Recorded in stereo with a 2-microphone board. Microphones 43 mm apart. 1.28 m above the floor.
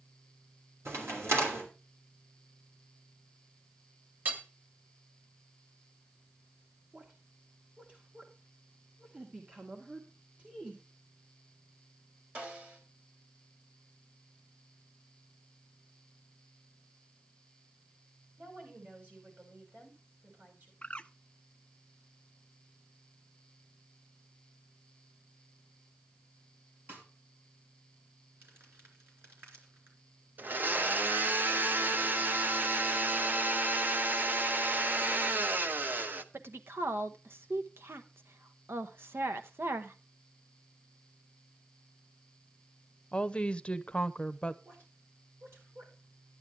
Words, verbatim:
What, what, what, what had become of her teeth? No one who knows you would believe them, replied George. But to be called a sweet cat, oh, Sarah, Sarah. All these did conquer, but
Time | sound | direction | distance
0.8 | a crack | 80° right | 3 m
4.2 | hammering | 45° right (ahead or behind) | 1.6 m
6.9 | a woman speaking | 35° right (ahead or behind) | 1.9 m
12.3 | a snare drum | 45° right (ahead or behind) | 3.5 m
18.4 | a woman speaking | 60° right (ahead or behind) | 6.5 m
20.8 | a bird | 25° left (ahead or behind) | 0.5 m
26.9 | a snare drum | 60° right (ahead or behind) | 4 m
28.4 | crumpling | 65° right (ahead or behind) | 3.5 m
30.4 | a blender | 45° right (ahead or behind) | 0.7 m
36.3 | a woman speaking | 65° right (ahead or behind) | 1.1 m
43.1 | a woman speaking | 25° left (ahead or behind) | 0.7 m
44.6 | a woman speaking | 70° right (ahead or behind) | 5.5 m